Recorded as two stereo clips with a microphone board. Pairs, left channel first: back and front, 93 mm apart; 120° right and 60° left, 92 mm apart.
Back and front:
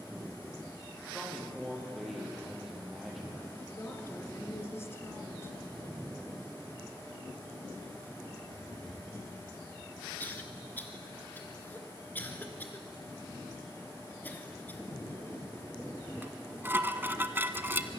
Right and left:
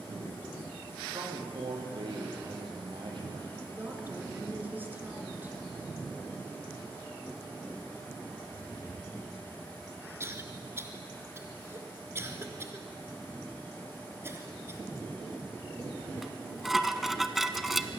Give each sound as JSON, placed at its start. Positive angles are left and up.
{"t": 1.1, "sound": "a man speaking", "azimuth_deg": 90, "distance_m": 4.0}
{"t": 3.7, "sound": "a woman speaking", "azimuth_deg": 125, "distance_m": 2.5}
{"t": 10.2, "sound": "a cough", "azimuth_deg": 115, "distance_m": 2.0}
{"t": 16.2, "sound": "dishes clattering", "azimuth_deg": -25, "distance_m": 0.8}